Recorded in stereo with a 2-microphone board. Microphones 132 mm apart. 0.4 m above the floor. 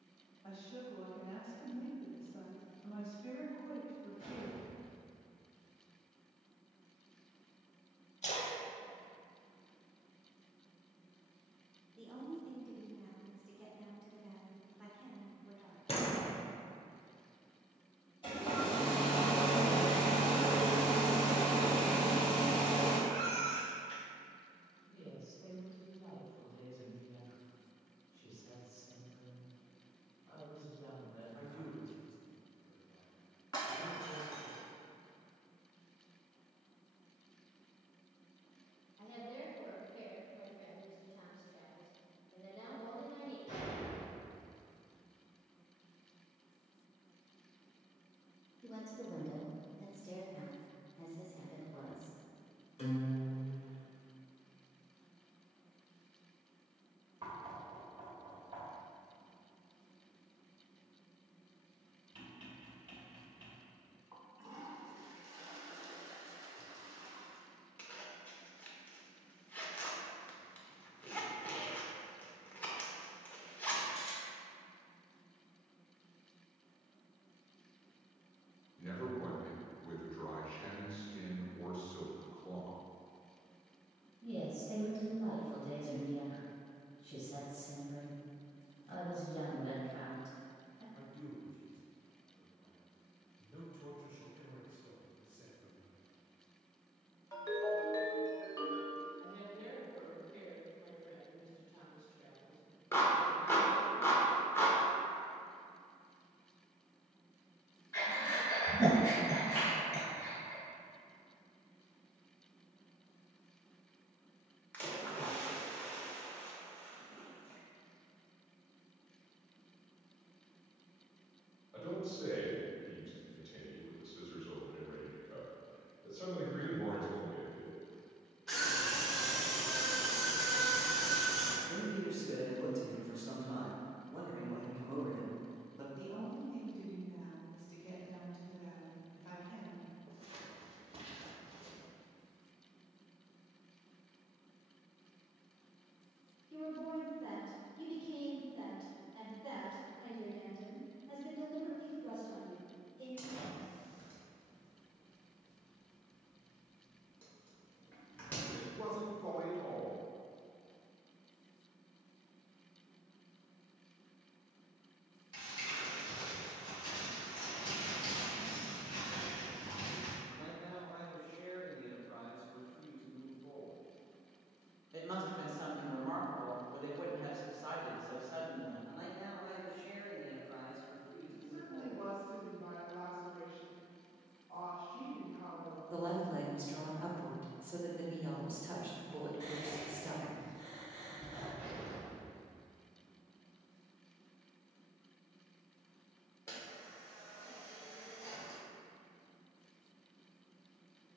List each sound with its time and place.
0.4 s a woman speaking: 45° left (ahead or behind), 1.5 m
4.2 s an explosion: 65° left (ahead or behind), 1.3 m
8.2 s a splash: 60° left (ahead or behind), 0.7 m
12.0 s a woman speaking: 5° right (ahead or behind), 0.8 m
15.9 s a door slam: 45° left (ahead or behind), 0.6 m
18.2 s a hair dryer: 40° left (ahead or behind), 1.4 m
23.1 s a baby crying: 45° left (ahead or behind), 0.7 m
24.9 s a woman speaking: 25° left (ahead or behind), 1.8 m
31.3 s a man speaking: 40° left (ahead or behind), 1.8 m
33.5 s breaking glass: 35° left (ahead or behind), 1.0 m
39.0 s a woman speaking: 40° left (ahead or behind), 1.4 m
43.5 s an explosion: 65° left (ahead or behind), 1.9 m
48.6 s a woman speaking: 25° left (ahead or behind), 1.2 m
52.8 s a guitar: 50° left (ahead or behind), 0.8 m
57.2 s knocking: 40° right (ahead or behind), 0.9 m
64.1 s a toilet flushing: 25° right (ahead or behind), 0.8 m
67.8 s a zipper: 15° left (ahead or behind), 0.6 m
74.0 s a camera shutter: 50° left (ahead or behind), 1.2 m
78.8 s a man speaking: 10° left (ahead or behind), 0.9 m
84.2 s a woman speaking: 55° left (ahead or behind), 2.0 m
90.9 s a man speaking: 10° right (ahead or behind), 1.1 m
97.3 s a ringtone: 25° left (ahead or behind), 0.7 m
99.2 s a woman speaking: 10° left (ahead or behind), 1.3 m
102.9 s a clap: 20° left (ahead or behind), 0.6 m
107.9 s breathing: 25° left (ahead or behind), 1.7 m
109.5 s a clap: 15° left (ahead or behind), 1.2 m
114.7 s a splash: 15° left (ahead or behind), 0.7 m
121.7 s a man speaking: 5° right (ahead or behind), 1.7 m
128.5 s a scream: centre (ahead or behind), 1.0 m
131.7 s a man speaking: 25° right (ahead or behind), 1.1 m
135.9 s a woman speaking: 30° left (ahead or behind), 1.5 m
140.1 s scissors: 45° right (ahead or behind), 0.7 m
146.5 s a woman speaking: 35° right (ahead or behind), 1.7 m
153.2 s a door slam: 15° left (ahead or behind), 1.1 m
158.5 s a man speaking: 20° right (ahead or behind), 0.8 m
165.3 s crumpling: 40° left (ahead or behind), 1.7 m
170.3 s a man speaking: 20° left (ahead or behind), 1.2 m
174.9 s a woman speaking: 25° right (ahead or behind), 0.8 m
178.8 s a man speaking: 25° right (ahead or behind), 1.0 m
181.3 s a woman speaking: 55° left (ahead or behind), 1.9 m
185.9 s a woman speaking: 15° right (ahead or behind), 0.9 m
189.4 s whispering: 30° left (ahead or behind), 0.9 m
191.6 s an explosion: 10° left (ahead or behind), 1.8 m
196.5 s a camera shutter: 25° left (ahead or behind), 1.2 m